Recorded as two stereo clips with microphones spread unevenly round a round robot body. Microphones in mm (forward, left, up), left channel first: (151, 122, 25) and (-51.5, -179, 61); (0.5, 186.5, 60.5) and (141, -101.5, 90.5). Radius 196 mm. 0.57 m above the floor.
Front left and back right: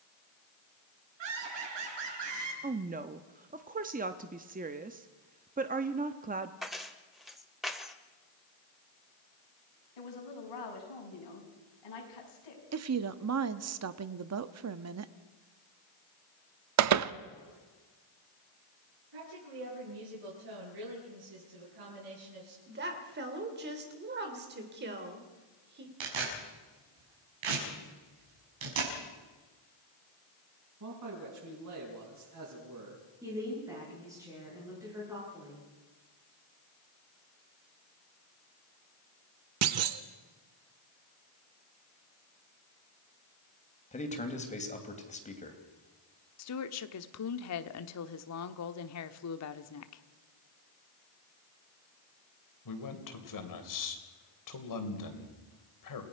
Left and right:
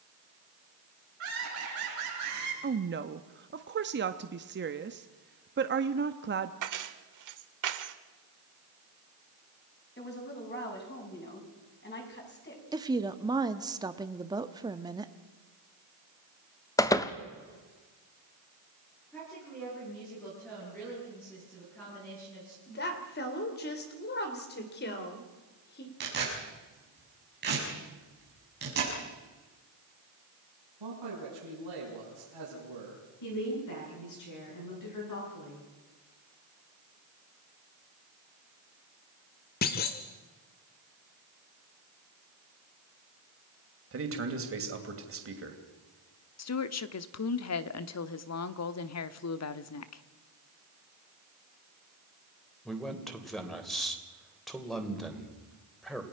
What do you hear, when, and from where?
1.2 s laughter: 120° right, 8.5 m; by 2.5 s 110° right, 8.5 m
2.6 s a woman speaking: 70° right, 0.9 m
6.6 s keys jangling: 35° right, 1.4 m
10.0 s a woman speaking: 60° left, 6 m
12.7 s a woman speaking: 145° right, 0.9 m
16.8 s a door slam: 170° right, 0.6 m
19.1 s a woman speaking: 160° right, 9.5 m
22.7 s a woman speaking: 170° left, 2.5 m
26.0 s tearing paper: 130° right, 6 m
30.8 s a man speaking: 85° right, 6 m
33.2 s a woman speaking: 155° left, 10 m
39.6 s a clunk: straight behind, 0.5 m
43.9 s a man speaking: 15° right, 3 m
46.4 s a woman speaking: 90° left, 1.1 m
52.6 s a man speaking: 30° left, 3 m